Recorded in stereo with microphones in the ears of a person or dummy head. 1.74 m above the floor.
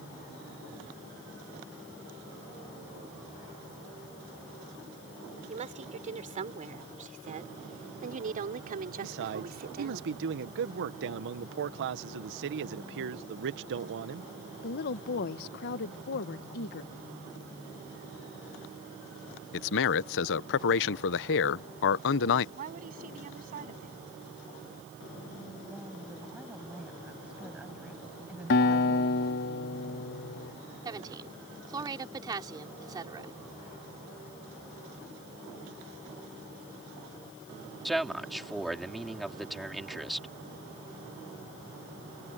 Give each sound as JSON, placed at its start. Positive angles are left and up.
{"t": 5.5, "sound": "a woman speaking", "side_deg": -40}
{"t": 9.0, "sound": "a man speaking", "side_deg": -70}
{"t": 14.6, "sound": "a woman speaking", "side_deg": 55}
{"t": 19.5, "sound": "a man speaking", "side_deg": 65}
{"t": 22.6, "sound": "a woman speaking", "side_deg": -45}
{"t": 25.7, "sound": "a woman speaking", "side_deg": -5}
{"t": 28.5, "sound": "a guitar", "side_deg": 45}
{"t": 30.9, "sound": "a woman speaking", "side_deg": -25}
{"t": 37.9, "sound": "a man speaking", "side_deg": 0}